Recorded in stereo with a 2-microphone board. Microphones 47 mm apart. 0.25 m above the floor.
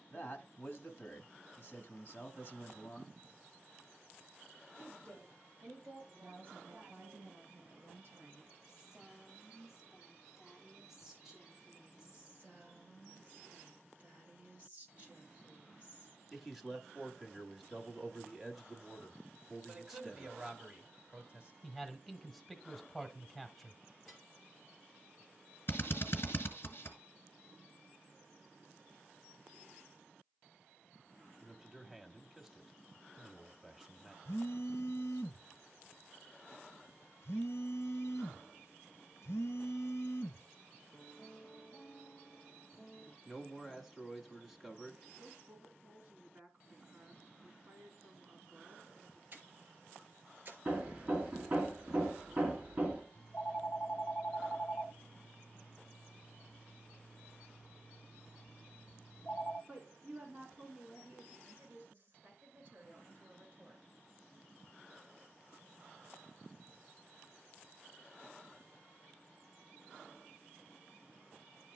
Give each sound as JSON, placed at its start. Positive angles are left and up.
{"t": 0.1, "sound": "a man speaking", "side_deg": 30, "distance_m": 1.4}
{"t": 4.8, "sound": "a woman speaking", "side_deg": -40, "distance_m": 5.0}
{"t": 6.2, "sound": "a woman speaking", "side_deg": -50, "distance_m": 5.5}
{"t": 8.7, "sound": "a woman speaking", "side_deg": -10, "distance_m": 1.6}
{"t": 12.1, "sound": "a woman speaking", "side_deg": -35, "distance_m": 3.5}
{"t": 16.3, "sound": "a man speaking", "side_deg": 0, "distance_m": 1.3}
{"t": 19.7, "sound": "a man speaking", "side_deg": -25, "distance_m": 1.4}
{"t": 21.6, "sound": "a man speaking", "side_deg": 0, "distance_m": 1.1}
{"t": 24.1, "sound": "dishes clattering", "side_deg": 0, "distance_m": 3.5}
{"t": 25.7, "sound": "a drill", "side_deg": 45, "distance_m": 1.3}
{"t": 31.4, "sound": "a man speaking", "side_deg": -10, "distance_m": 1.2}
{"t": 34.2, "sound": "a phone buzzing", "side_deg": 65, "distance_m": 0.6}
{"t": 40.9, "sound": "a piano", "side_deg": 45, "distance_m": 3.0}
{"t": 43.2, "sound": "a man speaking", "side_deg": 0, "distance_m": 1.8}
{"t": 45.2, "sound": "a woman speaking", "side_deg": -20, "distance_m": 2.5}
{"t": 49.3, "sound": "breathing", "side_deg": -35, "distance_m": 1.7}
{"t": 50.6, "sound": "hammering", "side_deg": -25, "distance_m": 1.5}
{"t": 53.1, "sound": "a phone ringing", "side_deg": 40, "distance_m": 0.9}
{"t": 59.7, "sound": "a woman speaking", "side_deg": -20, "distance_m": 2.5}
{"t": 61.4, "sound": "a woman speaking", "side_deg": -40, "distance_m": 3.0}